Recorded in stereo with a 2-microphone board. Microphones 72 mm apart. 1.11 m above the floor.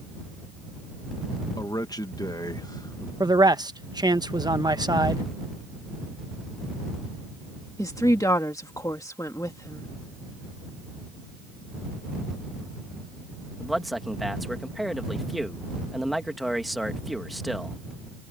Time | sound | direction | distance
1.6 | a man speaking | 60° left (ahead or behind) | ?
3.2 | a man speaking | 70° right (ahead or behind) | ?
7.8 | a woman speaking | 50° left (ahead or behind) | ?
13.6 | a man speaking | centre (ahead or behind) | ?